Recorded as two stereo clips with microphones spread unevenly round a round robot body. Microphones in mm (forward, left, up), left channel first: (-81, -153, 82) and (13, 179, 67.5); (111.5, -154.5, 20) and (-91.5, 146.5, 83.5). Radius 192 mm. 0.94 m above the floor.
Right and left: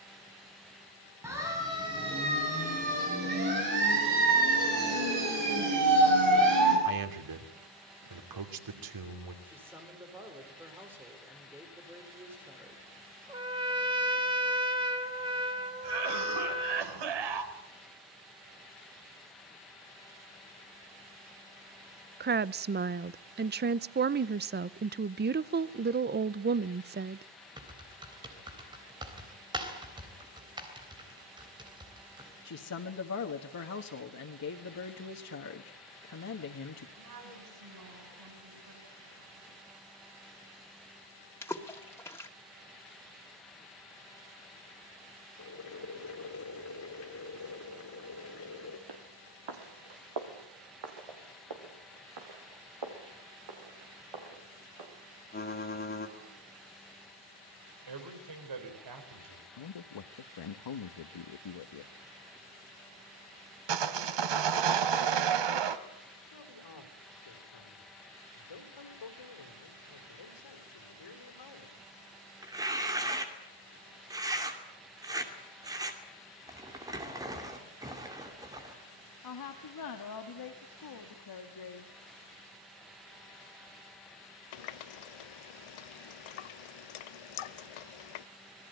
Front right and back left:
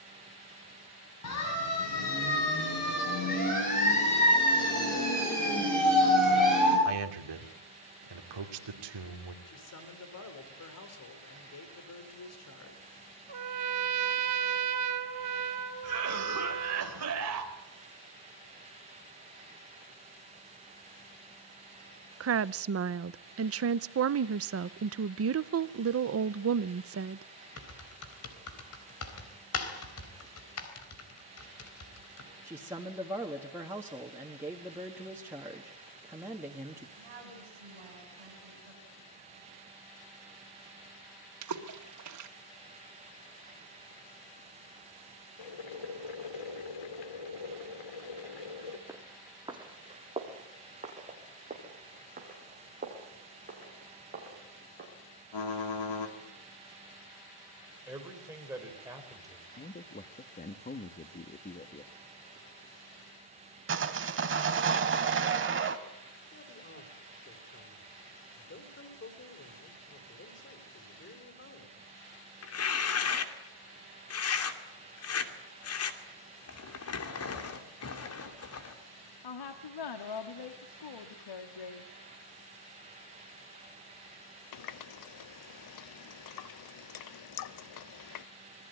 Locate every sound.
1.2 s a siren: 10° right, 8.5 m; by 6.8 s 35° left, 10.5 m
6.8 s a man speaking: 100° left, 3 m
9.4 s a man speaking: 10° right, 4 m
13.3 s a trumpet: 150° left, 1.9 m
15.8 s a cough: 75° left, 4 m
22.2 s a woman speaking: 95° left, 0.7 m
27.6 s typing on a keyboard: 5° right, 3.5 m
32.5 s a man speaking: 150° right, 1.6 m
37.0 s a woman speaking: 105° left, 9.5 m
41.4 s a splash: 170° left, 1.9 m
45.4 s boiling: 55° right, 3 m
48.9 s footsteps: 45° left, 2 m; by 54.9 s 60° left, 6.5 m
55.3 s typing on a keyboard: 40° right, 3 m
57.9 s a man speaking: 40° left, 4.5 m
59.6 s a man speaking: 125° right, 1.1 m
63.7 s sawing: 75° left, 1.4 m
66.3 s a man speaking: 115° right, 4 m
72.4 s tearing paper: 5° right, 2.5 m
79.2 s a woman speaking: 70° right, 1.9 m
84.5 s a running tap: 95° right, 0.7 m